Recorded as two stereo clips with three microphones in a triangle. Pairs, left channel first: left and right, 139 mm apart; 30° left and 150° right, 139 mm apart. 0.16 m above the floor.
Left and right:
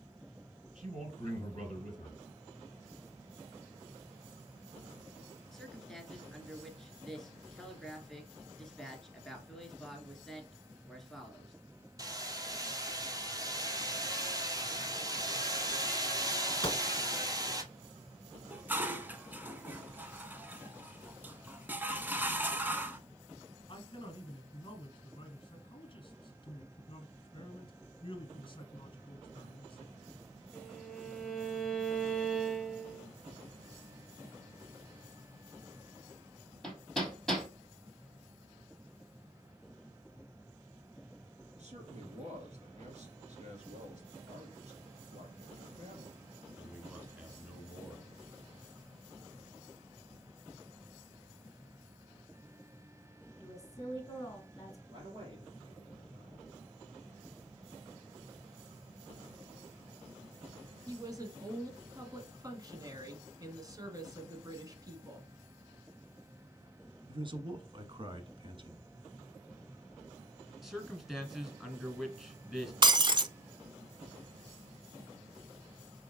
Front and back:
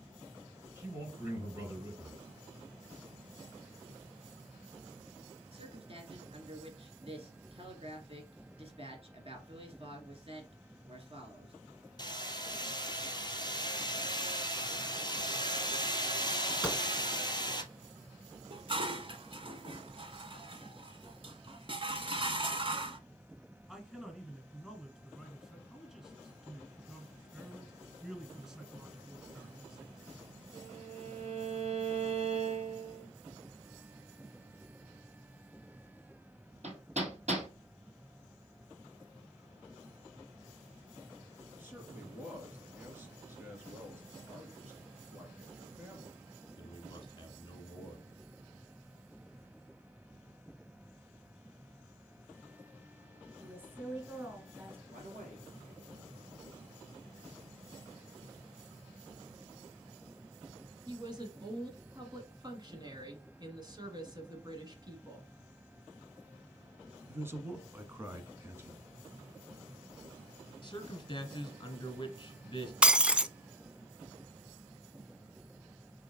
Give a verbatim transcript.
She won't bring her brother with her. Circumstances under which this telegraphic dispatch about Phileas Fogg was sent were as follows. I cannot even acknowledge the right of psychologists to make economic experiments merely for the psychological experiment's sake. It certainly was the Hansons, as well as the Carters, part of the family, and we must have no more. Silly girl, that's right away. He was an old public functionary in the service of the British people. There's a wolf, I cried, panting. Circumstances under which this...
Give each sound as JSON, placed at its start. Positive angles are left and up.
{"t": 0.8, "sound": "a man speaking", "azimuth_deg": -80, "distance_m": 4.0}
{"t": 5.5, "sound": "a man speaking", "azimuth_deg": 175, "distance_m": 2.0}
{"t": 12.0, "sound": "hammering", "azimuth_deg": -30, "distance_m": 1.1}
{"t": 16.6, "sound": "a gunshot", "azimuth_deg": 130, "distance_m": 1.9}
{"t": 18.5, "sound": "dishes clattering", "azimuth_deg": -160, "distance_m": 0.9}
{"t": 23.7, "sound": "a man speaking", "azimuth_deg": 125, "distance_m": 1.5}
{"t": 30.5, "sound": "a violin", "azimuth_deg": 180, "distance_m": 1.5}
{"t": 36.6, "sound": "hammering", "azimuth_deg": 180, "distance_m": 2.5}
{"t": 41.5, "sound": "a man speaking", "azimuth_deg": -75, "distance_m": 3.0}
{"t": 46.6, "sound": "a man speaking", "azimuth_deg": -15, "distance_m": 2.5}
{"t": 53.4, "sound": "a woman speaking", "azimuth_deg": 140, "distance_m": 2.0}
{"t": 54.9, "sound": "a man speaking", "azimuth_deg": -145, "distance_m": 3.0}
{"t": 60.9, "sound": "a woman speaking", "azimuth_deg": -125, "distance_m": 1.6}
{"t": 67.1, "sound": "a man speaking", "azimuth_deg": -90, "distance_m": 1.2}
{"t": 70.6, "sound": "a man speaking", "azimuth_deg": 0, "distance_m": 1.7}
{"t": 72.8, "sound": "breaking glass", "azimuth_deg": -75, "distance_m": 0.5}